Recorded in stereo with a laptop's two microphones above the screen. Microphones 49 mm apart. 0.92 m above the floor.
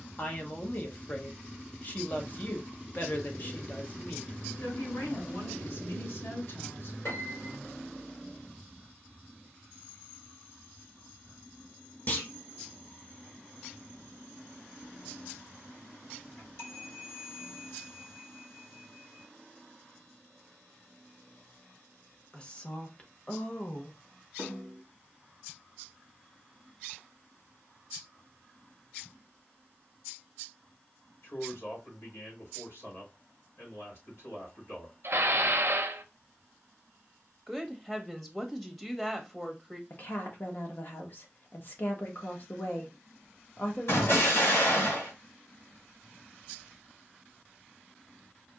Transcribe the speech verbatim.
I am only afraid she loves you better than she does me. So he ran one of his many snow times. A soft oh. Chores often began before sunup and lasted till after dark. Good heavens, what did you do that for, Creek? A cat ran out of the house and scampered across the way. Arthur ran.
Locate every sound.
0.2 s a woman speaking: 40° left (ahead or behind), 0.9 m
4.6 s a woman speaking: 70° left (ahead or behind), 3.5 m
7.0 s a piano: 80° left, 2.0 m
12.1 s a clunk: 45° left (ahead or behind), 1.1 m
16.3 s a chime: 80° left, 3 m
22.3 s a woman speaking: 25° left (ahead or behind), 0.8 m
24.4 s a snare drum: 65° left (ahead or behind), 3.5 m
31.2 s a man speaking: 75° left (ahead or behind), 3.5 m
35.0 s dishes clattering: 60° right (ahead or behind), 0.5 m
37.5 s a woman speaking: 5° left (ahead or behind), 1.2 m
39.9 s a woman speaking: 45° left (ahead or behind), 1.0 m
43.9 s an explosion: 70° left (ahead or behind), 2 m